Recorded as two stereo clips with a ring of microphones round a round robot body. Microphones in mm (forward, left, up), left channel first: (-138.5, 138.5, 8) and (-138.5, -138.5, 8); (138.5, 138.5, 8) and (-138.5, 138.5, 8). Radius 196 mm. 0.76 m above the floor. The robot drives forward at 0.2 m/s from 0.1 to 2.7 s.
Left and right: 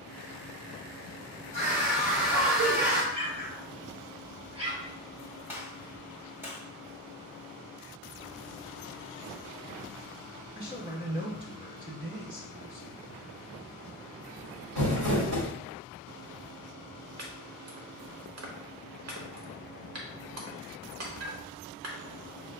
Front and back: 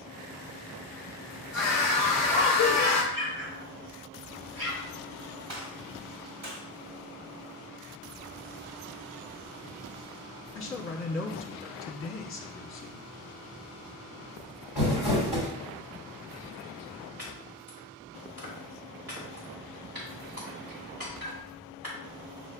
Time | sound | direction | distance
1.5 | a scream | 35° right | 0.8 m
3.1 | an explosion | 160° right | 1.7 m
5.5 | a gunshot | 175° right | 2.0 m
10.6 | a man speaking | 20° right | 0.7 m
14.8 | crumpling | 100° right | 2 m
17.2 | chopping | 125° right | 1.2 m